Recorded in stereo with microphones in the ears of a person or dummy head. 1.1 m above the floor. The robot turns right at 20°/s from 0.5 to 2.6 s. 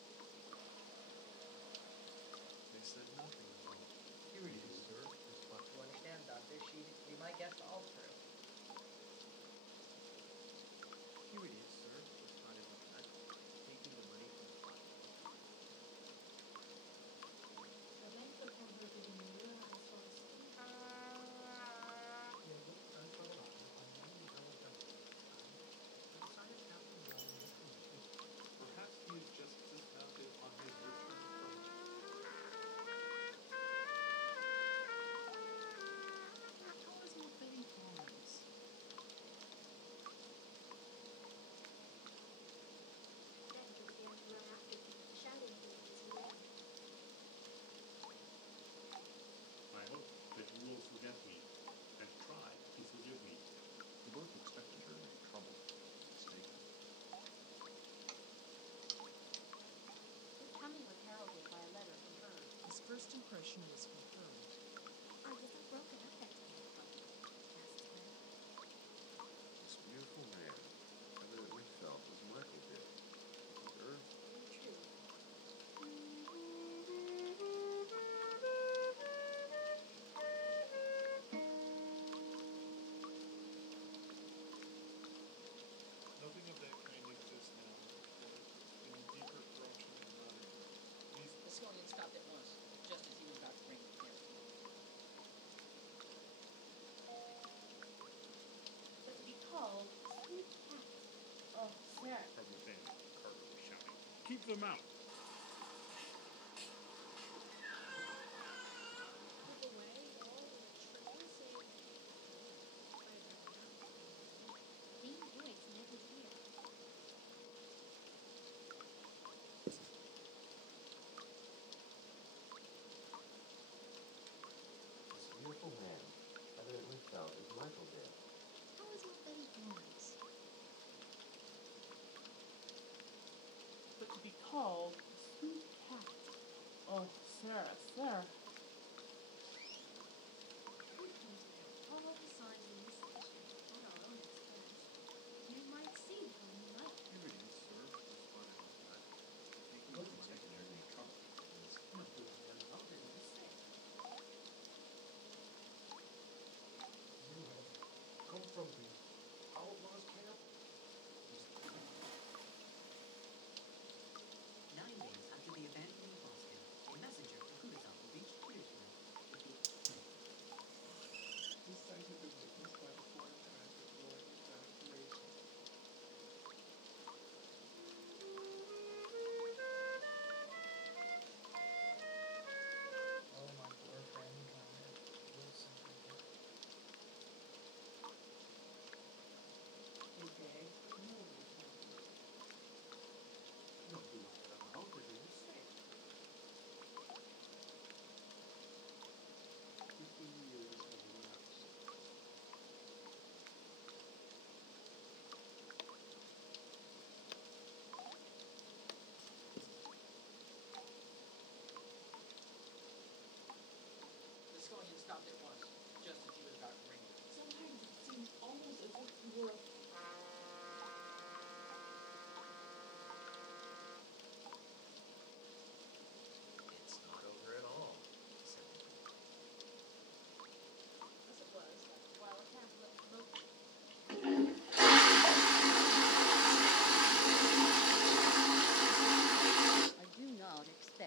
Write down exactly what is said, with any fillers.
They said nothing about it. Here it is, sir. To understand, Doctor, she'd be my guess all through. Here it is, sir. Responded McNutt, taking the money from the pocket. La banque peut prendre des milliers à soir ici. Perhaps he is just dismounted on his return from I hope that you will forget me and try to forgive me. You both expected her to make trouble. Mistaken. His coming was heralded by a letter from her. His first impression was confirmed. I wasn't broken up that time, asked her. This beautiful man evidently felt as Michael did. The earth. Very true. Nothing of that kind exists now. In a deeper corruption than modern. These the scullion stopped at once, just as he was about to bring the camp. But to be called sweet cat. Oh, sir. From within, Carter was shouting, "Keep them out!" Keep away all the trees saying, Dean Joyce never here. This beautiful man evidently felt as Michael did. How is it that he wants? But to be called a sweet cat. Oh, Sarah, Sarah. We can tell all the signs in this section on our own expense. You might see them when you like. Here it is, sir. Responded McNutt. Taking the money and every trouble. It's not good for them. How did you say? You have come from the outlaws camp? Nine days after the abandoning of Boston, a messenger from Kutuzov reached Petersburg. This sight had been witnessed by the foreign times of glory and aspiration. Oh, my poor friend, Conrad, will something happen? Okay, no, no, how could you say? Fifteen years have elapsed. The scullion stopped at once, just as he was about to ring it. Sometimes it seems almost as if you were a at all, said the queen. As it was, while a cat left smoking. I do not expect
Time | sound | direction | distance
2.7 | a man speaking | 85° left | 2 m
4.3 | a man speaking | 15° right (ahead or behind) | 3.5 m
5.7 | a man speaking | 5° right (ahead or behind) | 4.5 m
11.3 | a man speaking | 60° right (ahead or behind) | 1.3 m
18.0 | a woman speaking | 35° left (ahead or behind) | 3.5 m
20.6 | a trumpet | 10° left (ahead or behind) | 1.7 m
22.4 | a man speaking | 85° left | 3.5 m
27.1 | a dropped coin | 10° right (ahead or behind) | 3.5 m
28.6 | a man speaking | 50° left (ahead or behind) | 2.5 m
30.6 | a trumpet | 50° left (ahead or behind) | 0.5 m
36.8 | a woman speaking | 70° left (ahead or behind) | 1.4 m
43.5 | a woman speaking | 70° left (ahead or behind) | 3 m
49.7 | a man speaking | 80° left | 2 m
54.0 | a man speaking | 20° right (ahead or behind) | 1.2 m
58.1 | keys jangling | 30° right (ahead or behind) | 1.4 m
60.4 | a woman speaking | 10° left (ahead or behind) | 2.5 m
62.6 | a woman speaking | 85° right | 0.7 m
65.2 | a woman speaking | 55° left (ahead or behind) | 1.0 m
69.6 | a man speaking | 55° left (ahead or behind) | 0.9 m
74.3 | a woman speaking | 55° right (ahead or behind) | 3.5 m
75.8 | a flute | 45° left (ahead or behind) | 0.7 m
81.3 | a guitar | 65° right (ahead or behind) | 1.7 m
86.2 | a man speaking | 40° right (ahead or behind) | 1.5 m
91.5 | a man speaking | 40° right (ahead or behind) | 1.8 m
97.0 | a ringtone | 25° right (ahead or behind) | 4.5 m
99.1 | a woman speaking | 30° right (ahead or behind) | 2.5 m
102.4 | a man speaking | 45° left (ahead or behind) | 0.7 m
105.1 | a baby crying | 5° left (ahead or behind) | 5 m
109.5 | a woman speaking | 35° right (ahead or behind) | 0.9 m
115.0 | a woman speaking | 35° left (ahead or behind) | 1.3 m
119.7 | writing | 35° right (ahead or behind) | 0.5 m
125.1 | a man speaking | 35° left (ahead or behind) | 3.5 m
128.8 | a woman speaking | 15° right (ahead or behind) | 1.3 m
134.0 | a woman speaking | 30° left (ahead or behind) | 1.7 m
139.4 | a squeak | 25° left (ahead or behind) | 2.5 m
141.0 | a woman speaking | 65° left (ahead or behind) | 2 m
147.1 | a man speaking | 65° right (ahead or behind) | 1.6 m
149.9 | a man speaking | 10° left (ahead or behind) | 3.5 m
151.9 | a man speaking | 55° left (ahead or behind) | 4.5 m
157.2 | a man speaking | 20° right (ahead or behind) | 4.5 m
161.6 | a splash | 30° right (ahead or behind) | 1.3 m
164.7 | a man speaking | 65° left (ahead or behind) | 2 m
169.6 | a hiss | 35° right (ahead or behind) | 0.5 m
171.7 | a woman speaking | centre (ahead or behind) | 4 m
177.7 | a flute | 70° right (ahead or behind) | 1.6 m
183.3 | a man speaking | 5° left (ahead or behind) | 5 m
190.2 | a woman speaking | 50° left (ahead or behind) | 5 m
193.8 | a man speaking | 15° left (ahead or behind) | 3 m
200.0 | a man speaking | 25° left (ahead or behind) | 1.9 m
205.8 | chopping | 55° left (ahead or behind) | 0.5 m
209.2 | writing | 75° left (ahead or behind) | 0.8 m
214.5 | a man speaking | 5° right (ahead or behind) | 3.5 m
217.3 | a woman speaking | 45° right (ahead or behind) | 3 m
219.9 | a trumpet | 5° left (ahead or behind) | 3 m
226.7 | a man speaking | 90° left | 3 m
231.3 | a woman speaking | 20° right (ahead or behind) | 2.5 m
233.3 | a toilet flushing | 5° right (ahead or behind) | 3 m
240.0 | a woman speaking | 15° left (ahead or behind) | 0.5 m